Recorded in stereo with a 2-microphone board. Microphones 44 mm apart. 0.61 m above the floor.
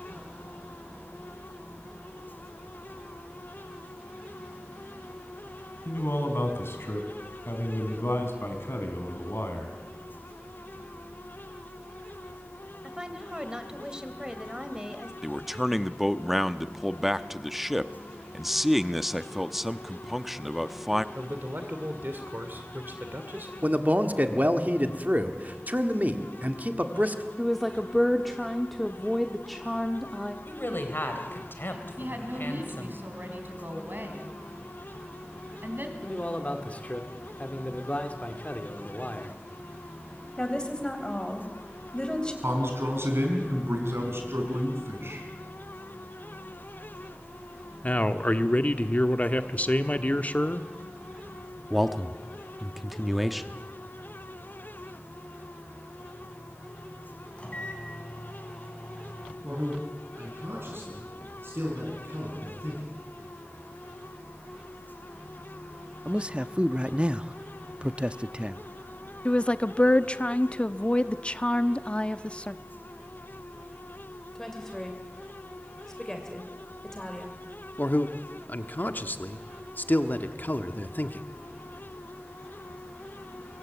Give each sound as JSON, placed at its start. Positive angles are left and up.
{"t": 5.8, "sound": "a man speaking", "side_deg": 70, "distance_m": 4.0}
{"t": 12.8, "sound": "a woman speaking", "side_deg": -20, "distance_m": 2.5}
{"t": 15.2, "sound": "a man speaking", "side_deg": -5, "distance_m": 0.8}
{"t": 21.1, "sound": "a man speaking", "side_deg": -55, "distance_m": 1.9}
{"t": 23.6, "sound": "a man speaking", "side_deg": -40, "distance_m": 1.7}
{"t": 27.4, "sound": "a woman speaking", "side_deg": 0, "distance_m": 1.0}
{"t": 30.5, "sound": "a woman speaking", "side_deg": 55, "distance_m": 3.5}
{"t": 32.0, "sound": "a woman speaking", "side_deg": -55, "distance_m": 4.0}
{"t": 36.0, "sound": "a man speaking", "side_deg": 35, "distance_m": 2.0}
{"t": 40.4, "sound": "a woman speaking", "side_deg": 20, "distance_m": 3.5}
{"t": 42.4, "sound": "a man speaking", "side_deg": -75, "distance_m": 5.5}
{"t": 47.8, "sound": "a man speaking", "side_deg": 40, "distance_m": 1.0}
{"t": 51.7, "sound": "a man speaking", "side_deg": 0, "distance_m": 1.0}
{"t": 57.4, "sound": "a microwave", "side_deg": 25, "distance_m": 4.5}
{"t": 59.4, "sound": "a man speaking", "side_deg": -65, "distance_m": 5.5}
{"t": 66.0, "sound": "a man speaking", "side_deg": -25, "distance_m": 0.6}
{"t": 69.2, "sound": "a woman speaking", "side_deg": 30, "distance_m": 0.6}
{"t": 74.3, "sound": "a woman speaking", "side_deg": 10, "distance_m": 2.5}
{"t": 77.8, "sound": "a man speaking", "side_deg": 50, "distance_m": 1.1}